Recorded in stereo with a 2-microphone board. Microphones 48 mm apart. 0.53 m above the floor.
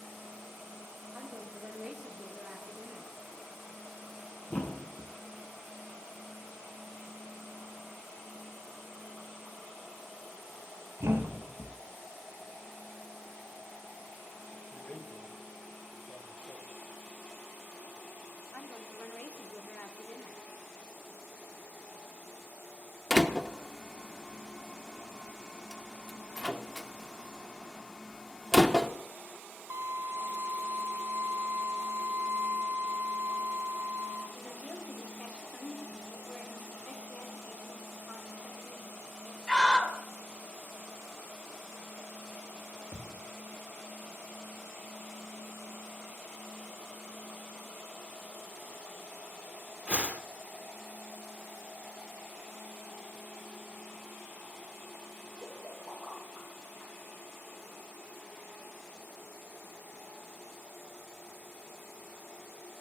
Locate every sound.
1.1 s a woman speaking: 25° right (ahead or behind), 1.3 m
4.5 s a thud: 35° left (ahead or behind), 1.3 m
11.0 s a thud: 80° right, 1.8 m
14.7 s a man speaking: 50° left (ahead or behind), 2 m
18.5 s a woman speaking: 40° left (ahead or behind), 0.9 m
23.1 s a door slam: centre (ahead or behind), 0.6 m
29.7 s a violin: 65° right (ahead or behind), 1.2 m
34.3 s a woman speaking: 35° left (ahead or behind), 2.5 m
39.5 s a scream: 10° left (ahead or behind), 2 m
42.9 s a thud: 45° right (ahead or behind), 3 m
49.9 s a whoosh: 30° right (ahead or behind), 0.5 m
55.4 s a pop: 10° right (ahead or behind), 6.5 m